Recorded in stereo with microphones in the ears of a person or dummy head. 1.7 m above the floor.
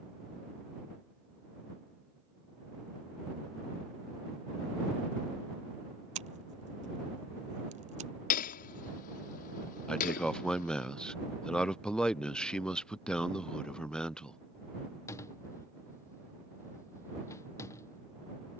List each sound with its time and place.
6.2 s scissors: 40° right (ahead or behind)
8.3 s hammering: 50° left (ahead or behind)
9.9 s a man speaking: 5° left (ahead or behind)
15.1 s a cupboard door: 15° left (ahead or behind)